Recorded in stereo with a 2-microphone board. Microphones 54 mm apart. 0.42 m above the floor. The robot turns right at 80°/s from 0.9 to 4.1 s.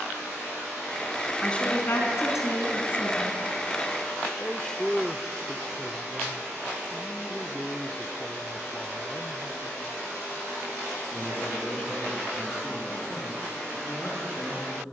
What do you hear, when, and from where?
1.4 s a woman speaking: 10° left, 4.5 m; by 3.4 s 170° left, 4.5 m
4.4 s a man speaking: 15° left (ahead or behind), 0.8 m
11.1 s a man speaking: 15° left (ahead or behind), 8.5 m